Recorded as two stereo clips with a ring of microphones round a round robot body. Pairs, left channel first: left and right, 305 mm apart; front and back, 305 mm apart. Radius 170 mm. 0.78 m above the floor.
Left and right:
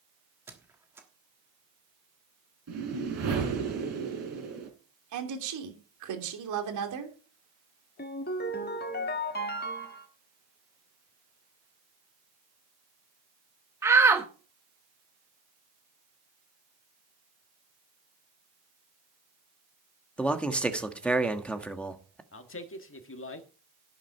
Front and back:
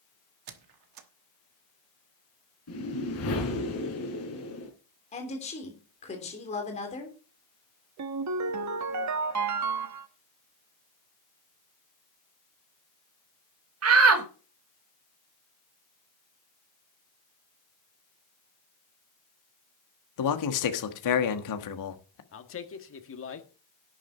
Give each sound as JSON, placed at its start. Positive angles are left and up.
{"t": 0.5, "sound": "a squeak", "azimuth_deg": -175, "distance_m": 1.2}
{"t": 2.7, "sound": "a whoosh", "azimuth_deg": -50, "distance_m": 5.5}
{"t": 5.1, "sound": "a woman speaking", "azimuth_deg": -70, "distance_m": 3.0}
{"t": 8.0, "sound": "a ringtone", "azimuth_deg": 150, "distance_m": 1.3}
{"t": 13.8, "sound": "a shout", "azimuth_deg": -170, "distance_m": 1.5}
{"t": 20.2, "sound": "a man speaking", "azimuth_deg": 5, "distance_m": 1.5}
{"t": 22.3, "sound": "a man speaking", "azimuth_deg": 45, "distance_m": 1.7}